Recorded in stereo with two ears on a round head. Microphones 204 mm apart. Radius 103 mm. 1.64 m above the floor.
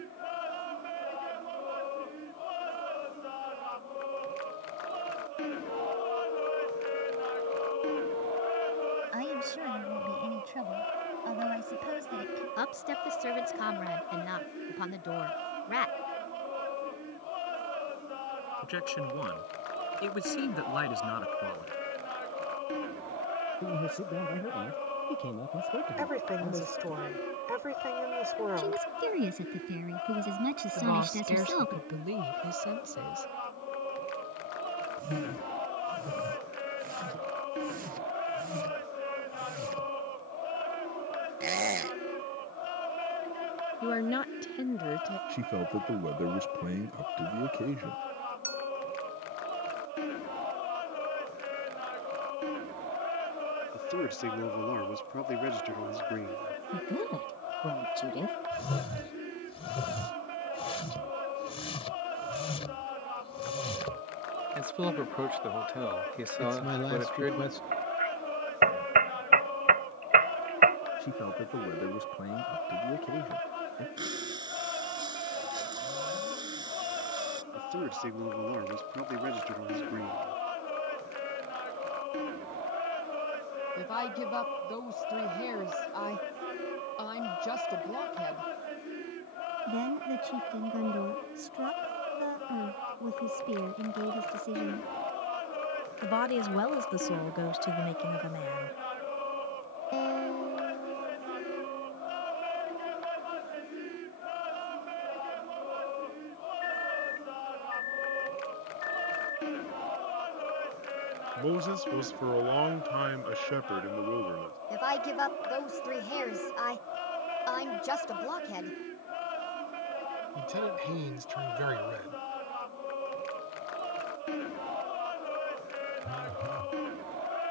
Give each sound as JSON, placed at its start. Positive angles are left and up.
{"t": 5.6, "sound": "a flute", "side_deg": 55}
{"t": 9.1, "sound": "a woman speaking", "side_deg": -35}
{"t": 12.6, "sound": "a woman speaking", "side_deg": 45}
{"t": 18.6, "sound": "a man speaking", "side_deg": 75}
{"t": 23.6, "sound": "a man speaking", "side_deg": 25}
{"t": 26.0, "sound": "a woman speaking", "side_deg": -10}
{"t": 28.6, "sound": "a woman speaking", "side_deg": -40}
{"t": 30.8, "sound": "a woman speaking", "side_deg": -75}
{"t": 35.0, "sound": "a whoosh", "side_deg": -40}
{"t": 41.4, "sound": "a squeak", "side_deg": -40}
{"t": 43.8, "sound": "a woman speaking", "side_deg": 20}
{"t": 45.3, "sound": "a man speaking", "side_deg": -45}
{"t": 48.4, "sound": "a clink", "side_deg": -10}
{"t": 53.7, "sound": "a man speaking", "side_deg": 45}
{"t": 56.7, "sound": "a woman speaking", "side_deg": 20}
{"t": 58.5, "sound": "a whoosh", "side_deg": 25}
{"t": 64.5, "sound": "a man speaking", "side_deg": -10}
{"t": 66.4, "sound": "a man speaking", "side_deg": 20}
{"t": 67.7, "sound": "hammering", "side_deg": -35}
{"t": 71.0, "sound": "a man speaking", "side_deg": 70}
{"t": 74.0, "sound": "breathing", "side_deg": -20}
{"t": 77.5, "sound": "a man speaking", "side_deg": -50}
{"t": 83.8, "sound": "a woman speaking", "side_deg": 15}
{"t": 89.7, "sound": "a woman speaking", "side_deg": -65}
{"t": 96.0, "sound": "a woman speaking", "side_deg": 70}
{"t": 99.9, "sound": "a guitar", "side_deg": 45}
{"t": 106.6, "sound": "a microwave", "side_deg": 75}
{"t": 111.4, "sound": "a man speaking", "side_deg": -55}
{"t": 114.7, "sound": "a woman speaking", "side_deg": 15}
{"t": 120.3, "sound": "a man speaking", "side_deg": -85}
{"t": 126.0, "sound": "a phone buzzing", "side_deg": -10}